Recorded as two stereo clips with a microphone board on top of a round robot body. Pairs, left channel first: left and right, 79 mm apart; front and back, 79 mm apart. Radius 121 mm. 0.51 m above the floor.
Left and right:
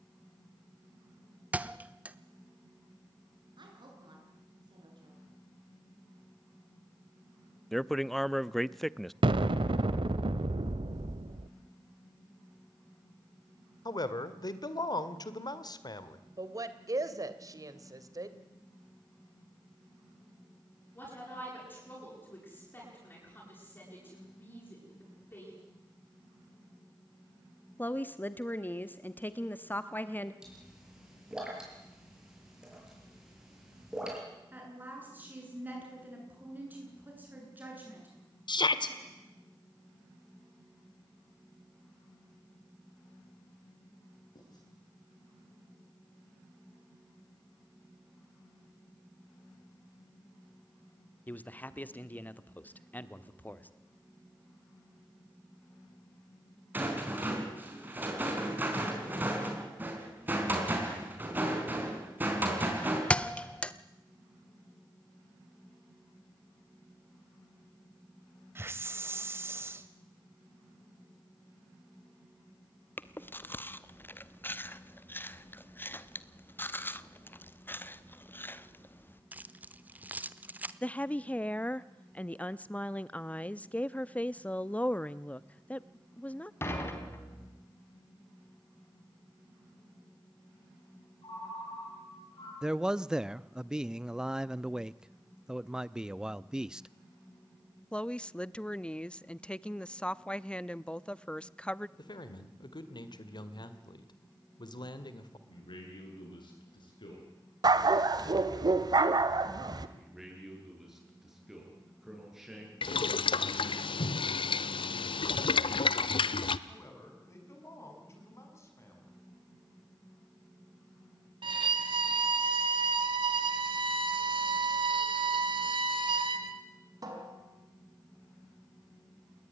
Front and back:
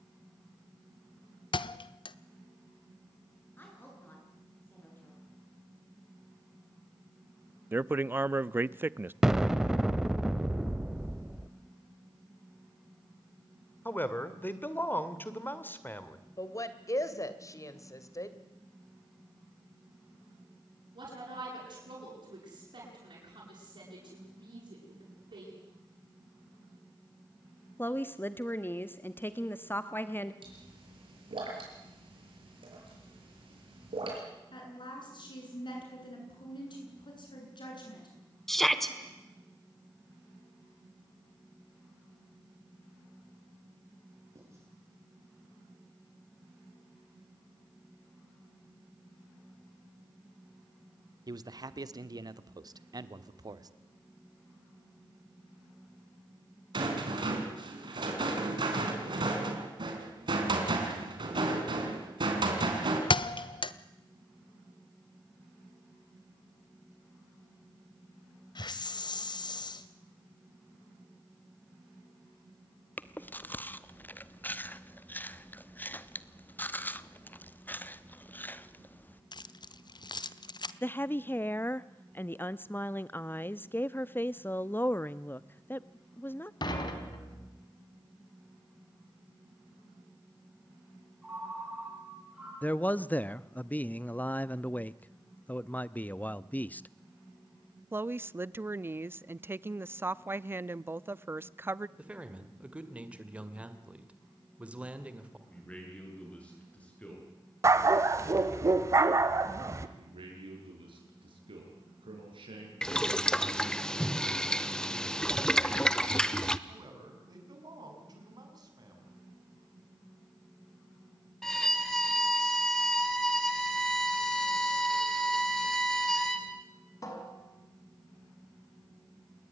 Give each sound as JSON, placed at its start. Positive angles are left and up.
{"t": 1.5, "sound": "a thud", "azimuth_deg": -15, "distance_m": 0.7}
{"t": 3.6, "sound": "a woman speaking", "azimuth_deg": -65, "distance_m": 7.0}
{"t": 7.7, "sound": "a man speaking", "azimuth_deg": 175, "distance_m": 0.7}
{"t": 9.2, "sound": "an explosion", "azimuth_deg": -95, "distance_m": 1.1}
{"t": 13.8, "sound": "a man speaking", "azimuth_deg": 65, "distance_m": 2.0}
{"t": 16.4, "sound": "a woman speaking", "azimuth_deg": -45, "distance_m": 2.5}
{"t": 20.9, "sound": "a woman speaking", "azimuth_deg": 155, "distance_m": 9.5}
{"t": 27.8, "sound": "a woman speaking", "azimuth_deg": 45, "distance_m": 1.3}
{"t": 30.4, "sound": "a pop", "azimuth_deg": -170, "distance_m": 7.0}
{"t": 34.5, "sound": "a woman speaking", "azimuth_deg": -20, "distance_m": 9.5}
{"t": 38.5, "sound": "a shout", "azimuth_deg": 85, "distance_m": 2.0}
{"t": 44.4, "sound": "writing", "azimuth_deg": 125, "distance_m": 8.5}
{"t": 51.3, "sound": "a man speaking", "azimuth_deg": 155, "distance_m": 1.5}
{"t": 56.7, "sound": "a rattle", "azimuth_deg": -155, "distance_m": 4.5}
{"t": 63.1, "sound": "a thud", "azimuth_deg": 15, "distance_m": 1.0}
{"t": 68.5, "sound": "a hiss", "azimuth_deg": -30, "distance_m": 1.5}
{"t": 73.0, "sound": "chewing", "azimuth_deg": 50, "distance_m": 1.2}
{"t": 79.3, "sound": "keys jangling", "azimuth_deg": -20, "distance_m": 1.1}
{"t": 80.8, "sound": "a woman speaking", "azimuth_deg": 35, "distance_m": 0.7}
{"t": 86.6, "sound": "dishes clattering", "azimuth_deg": 30, "distance_m": 3.5}
{"t": 91.2, "sound": "a ringtone", "azimuth_deg": 100, "distance_m": 10.0}
{"t": 92.6, "sound": "a man speaking", "azimuth_deg": -25, "distance_m": 0.7}
{"t": 97.9, "sound": "a woman speaking", "azimuth_deg": 155, "distance_m": 0.8}
{"t": 102.0, "sound": "a man speaking", "azimuth_deg": 105, "distance_m": 2.0}
{"t": 105.5, "sound": "a man speaking", "azimuth_deg": 75, "distance_m": 9.0}
{"t": 107.6, "sound": "a dog barking", "azimuth_deg": -125, "distance_m": 1.3}
{"t": 110.0, "sound": "a man speaking", "azimuth_deg": -175, "distance_m": 8.0}
{"t": 112.8, "sound": "boiling", "azimuth_deg": 80, "distance_m": 0.7}
{"t": 116.7, "sound": "a man speaking", "azimuth_deg": 145, "distance_m": 6.5}
{"t": 121.4, "sound": "a violin", "azimuth_deg": -85, "distance_m": 3.0}
{"t": 127.0, "sound": "a cupboard door", "azimuth_deg": -50, "distance_m": 5.0}